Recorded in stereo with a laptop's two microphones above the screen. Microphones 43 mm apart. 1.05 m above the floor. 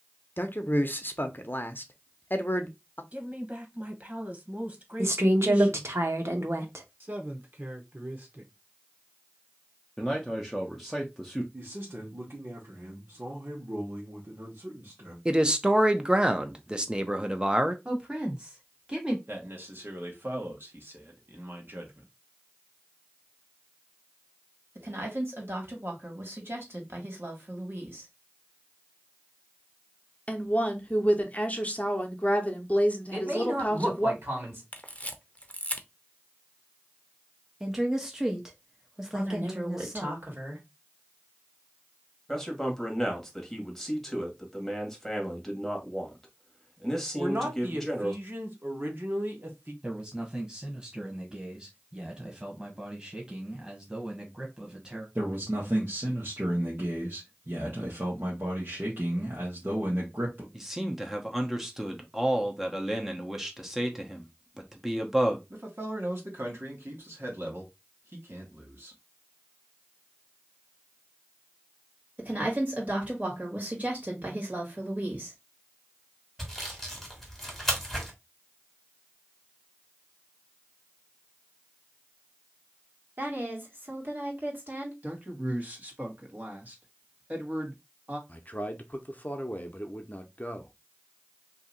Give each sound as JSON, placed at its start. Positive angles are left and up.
{"t": 0.4, "sound": "a man speaking", "side_deg": 50, "distance_m": 0.6}
{"t": 3.1, "sound": "a woman speaking", "side_deg": -40, "distance_m": 1.0}
{"t": 5.0, "sound": "a woman speaking", "side_deg": -80, "distance_m": 0.9}
{"t": 7.0, "sound": "a man speaking", "side_deg": -45, "distance_m": 0.7}
{"t": 10.0, "sound": "a man speaking", "side_deg": 0, "distance_m": 0.8}
{"t": 11.5, "sound": "a man speaking", "side_deg": -65, "distance_m": 1.3}
{"t": 15.2, "sound": "a man speaking", "side_deg": -20, "distance_m": 0.7}
{"t": 17.9, "sound": "a woman speaking", "side_deg": -20, "distance_m": 1.9}
{"t": 19.3, "sound": "a man speaking", "side_deg": -55, "distance_m": 1.5}
{"t": 24.8, "sound": "a woman speaking", "side_deg": -65, "distance_m": 1.9}
{"t": 30.3, "sound": "a woman speaking", "side_deg": 30, "distance_m": 0.8}
{"t": 33.1, "sound": "a man speaking", "side_deg": -60, "distance_m": 2.0}
{"t": 34.7, "sound": "a camera shutter", "side_deg": 30, "distance_m": 0.5}
{"t": 37.6, "sound": "a woman speaking", "side_deg": -10, "distance_m": 1.0}
{"t": 39.1, "sound": "a woman speaking", "side_deg": -50, "distance_m": 2.0}
{"t": 42.3, "sound": "a man speaking", "side_deg": 5, "distance_m": 1.6}
{"t": 47.2, "sound": "a man speaking", "side_deg": -55, "distance_m": 1.2}
{"t": 49.8, "sound": "a man speaking", "side_deg": -20, "distance_m": 0.9}
{"t": 55.1, "sound": "a man speaking", "side_deg": -50, "distance_m": 1.4}
{"t": 60.5, "sound": "a man speaking", "side_deg": -10, "distance_m": 1.0}
{"t": 65.5, "sound": "a man speaking", "side_deg": -70, "distance_m": 1.9}
{"t": 72.2, "sound": "a woman speaking", "side_deg": -35, "distance_m": 1.9}
{"t": 76.4, "sound": "sawing", "side_deg": 0, "distance_m": 1.9}
{"t": 83.2, "sound": "a woman speaking", "side_deg": -50, "distance_m": 1.9}
{"t": 85.0, "sound": "a man speaking", "side_deg": -35, "distance_m": 1.5}
{"t": 88.3, "sound": "a man speaking", "side_deg": 35, "distance_m": 0.7}